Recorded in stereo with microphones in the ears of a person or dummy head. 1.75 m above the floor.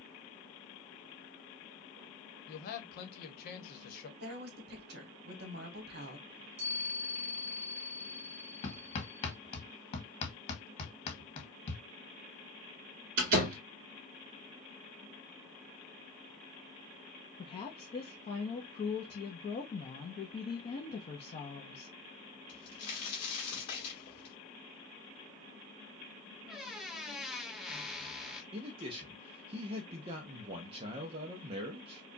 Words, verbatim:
You'll have plenty of chances to show. There was the picture with the marble pal. Perhaps this final cruelty of Grognon would be the end of her sorrows. In addition, he had begotten one child out of marriage,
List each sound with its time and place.
2.5 s a man speaking: 55° left (ahead or behind), 1.1 m
4.2 s a woman speaking: 65° right (ahead or behind), 1.6 m
6.3 s a chime: 40° right (ahead or behind), 2.0 m
8.6 s hammering: 35° left (ahead or behind), 1.3 m
13.2 s a door slam: 50° right (ahead or behind), 2.5 m
17.4 s a woman speaking: 35° left (ahead or behind), 0.6 m
22.5 s a crack: 35° left (ahead or behind), 1.9 m
26.5 s a squeak: centre (ahead or behind), 0.7 m
28.5 s a man speaking: 35° right (ahead or behind), 0.6 m